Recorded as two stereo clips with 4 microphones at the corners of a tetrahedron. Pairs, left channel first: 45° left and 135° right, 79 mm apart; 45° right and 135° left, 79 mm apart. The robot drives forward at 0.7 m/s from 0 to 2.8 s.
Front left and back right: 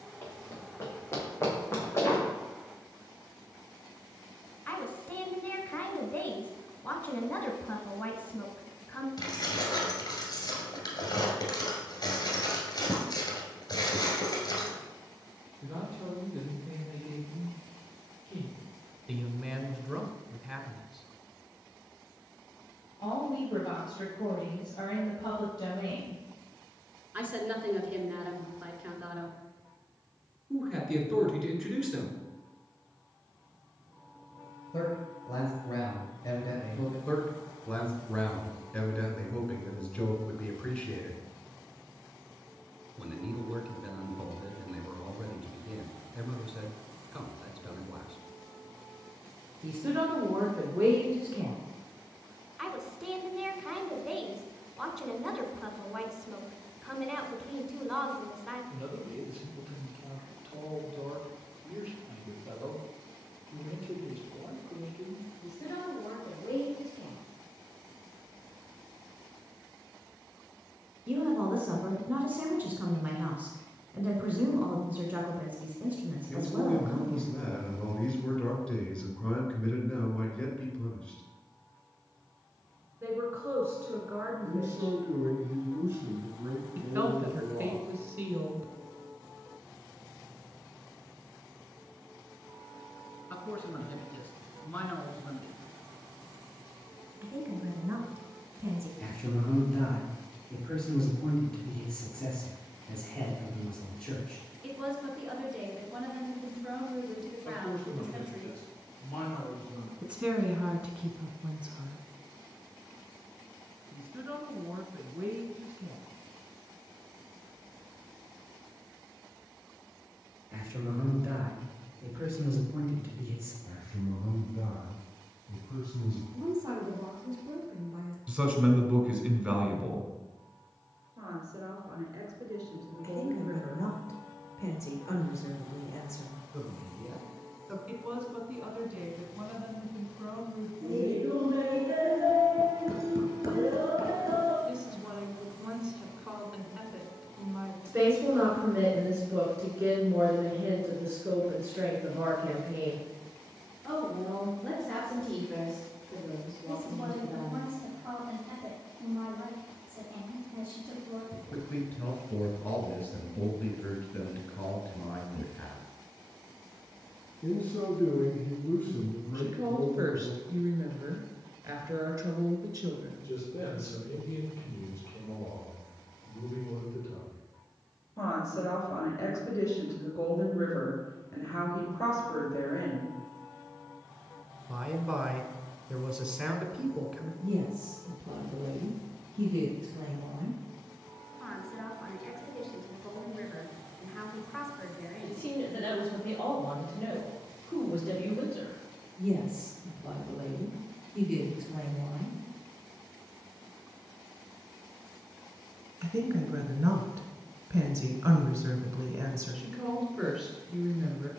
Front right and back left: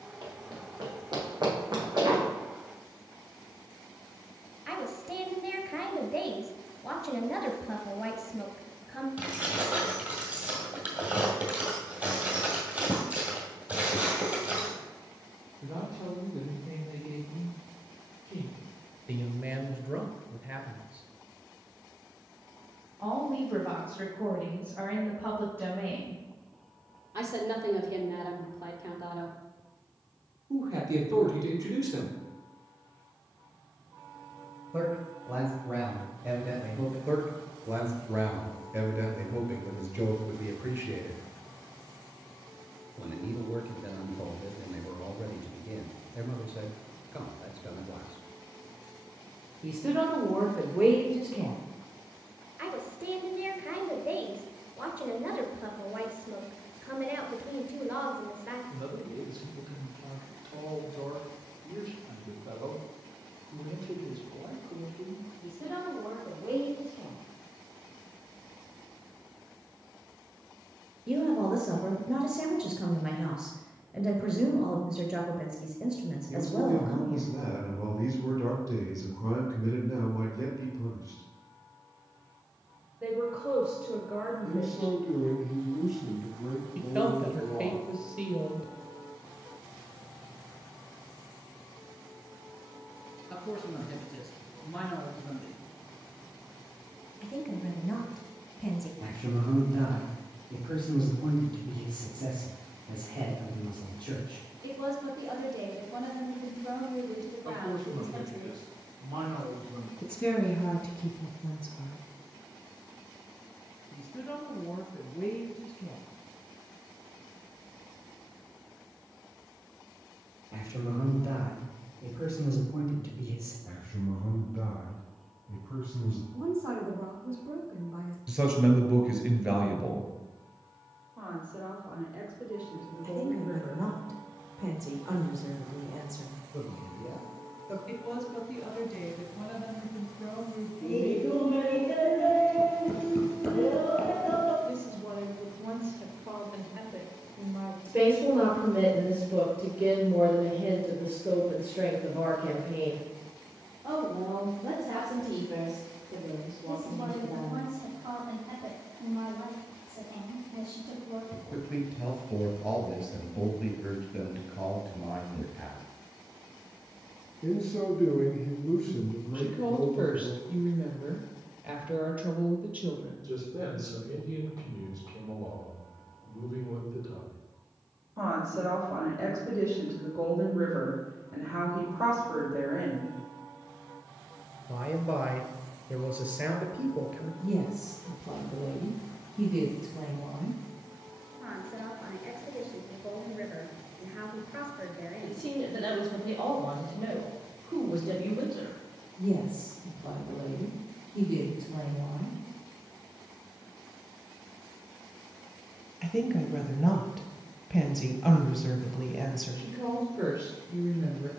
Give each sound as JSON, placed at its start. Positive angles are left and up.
{"t": 0.2, "sound": "running footsteps", "azimuth_deg": 105, "distance_m": 2.5}
{"t": 4.7, "sound": "a woman speaking", "azimuth_deg": 55, "distance_m": 1.1}
{"t": 9.2, "sound": "keys jangling", "azimuth_deg": 65, "distance_m": 1.6}
{"t": 15.6, "sound": "a woman speaking", "azimuth_deg": 155, "distance_m": 1.9}
{"t": 19.1, "sound": "a man speaking", "azimuth_deg": 160, "distance_m": 1.1}
{"t": 23.0, "sound": "a woman speaking", "azimuth_deg": 80, "distance_m": 3.0}
{"t": 27.1, "sound": "a woman speaking", "azimuth_deg": 165, "distance_m": 1.4}
{"t": 30.5, "sound": "a man speaking", "azimuth_deg": 145, "distance_m": 2.0}
{"t": 34.7, "sound": "a man speaking", "azimuth_deg": 80, "distance_m": 2.5}
{"t": 37.1, "sound": "a man speaking", "azimuth_deg": 110, "distance_m": 1.7}
{"t": 43.0, "sound": "a man speaking", "azimuth_deg": 170, "distance_m": 1.2}
{"t": 49.6, "sound": "a woman speaking", "azimuth_deg": -170, "distance_m": 1.3}
{"t": 52.6, "sound": "a woman speaking", "azimuth_deg": 155, "distance_m": 1.1}
{"t": 58.7, "sound": "a man speaking", "azimuth_deg": 155, "distance_m": 2.5}
{"t": 65.4, "sound": "a woman speaking", "azimuth_deg": 80, "distance_m": 2.0}
{"t": 71.1, "sound": "a woman speaking", "azimuth_deg": -160, "distance_m": 1.1}
{"t": 76.3, "sound": "a man speaking", "azimuth_deg": 120, "distance_m": 2.5}
{"t": 83.0, "sound": "a woman speaking", "azimuth_deg": -165, "distance_m": 1.3}
{"t": 84.4, "sound": "a man speaking", "azimuth_deg": -140, "distance_m": 1.8}
{"t": 86.8, "sound": "a woman speaking", "azimuth_deg": -155, "distance_m": 1.2}
{"t": 93.3, "sound": "a man speaking", "azimuth_deg": 40, "distance_m": 1.5}
{"t": 97.2, "sound": "a woman speaking", "azimuth_deg": -135, "distance_m": 1.5}
{"t": 99.0, "sound": "a man speaking", "azimuth_deg": 125, "distance_m": 2.0}
{"t": 104.6, "sound": "a woman speaking", "azimuth_deg": 150, "distance_m": 1.9}
{"t": 107.5, "sound": "a man speaking", "azimuth_deg": 115, "distance_m": 3.0}
{"t": 110.0, "sound": "a woman speaking", "azimuth_deg": -105, "distance_m": 1.3}
{"t": 113.9, "sound": "a woman speaking", "azimuth_deg": -110, "distance_m": 1.5}
{"t": 120.5, "sound": "a man speaking", "azimuth_deg": 175, "distance_m": 2.5}
{"t": 123.7, "sound": "a man speaking", "azimuth_deg": 75, "distance_m": 1.9}
{"t": 126.3, "sound": "a woman speaking", "azimuth_deg": -175, "distance_m": 2.0}
{"t": 128.3, "sound": "a man speaking", "azimuth_deg": -170, "distance_m": 1.2}
{"t": 131.2, "sound": "a woman speaking", "azimuth_deg": -160, "distance_m": 2.0}
{"t": 133.0, "sound": "a woman speaking", "azimuth_deg": 95, "distance_m": 2.0}
{"t": 136.5, "sound": "a man speaking", "azimuth_deg": 145, "distance_m": 1.6}
{"t": 137.9, "sound": "a woman speaking", "azimuth_deg": -120, "distance_m": 1.4}
{"t": 140.8, "sound": "laughter", "azimuth_deg": -120, "distance_m": 2.5}
{"t": 144.7, "sound": "a woman speaking", "azimuth_deg": 160, "distance_m": 1.3}
{"t": 147.8, "sound": "a woman speaking", "azimuth_deg": -175, "distance_m": 1.8}
{"t": 153.8, "sound": "a woman speaking", "azimuth_deg": 130, "distance_m": 1.7}
{"t": 156.7, "sound": "a woman speaking", "azimuth_deg": 160, "distance_m": 3.5}
{"t": 161.3, "sound": "a man speaking", "azimuth_deg": 75, "distance_m": 1.8}
{"t": 167.4, "sound": "a man speaking", "azimuth_deg": 30, "distance_m": 1.7}
{"t": 169.3, "sound": "a woman speaking", "azimuth_deg": -160, "distance_m": 1.5}
{"t": 173.2, "sound": "a man speaking", "azimuth_deg": 100, "distance_m": 3.0}
{"t": 178.2, "sound": "a woman speaking", "azimuth_deg": 95, "distance_m": 3.5}
{"t": 184.7, "sound": "a man speaking", "azimuth_deg": 165, "distance_m": 1.1}
{"t": 187.4, "sound": "a woman speaking", "azimuth_deg": -150, "distance_m": 1.7}
{"t": 191.4, "sound": "a woman speaking", "azimuth_deg": 125, "distance_m": 1.4}
{"t": 195.2, "sound": "a woman speaking", "azimuth_deg": 115, "distance_m": 3.5}
{"t": 199.2, "sound": "a woman speaking", "azimuth_deg": 145, "distance_m": 3.0}
{"t": 206.0, "sound": "a woman speaking", "azimuth_deg": -135, "distance_m": 1.2}
{"t": 209.5, "sound": "a woman speaking", "azimuth_deg": 145, "distance_m": 1.7}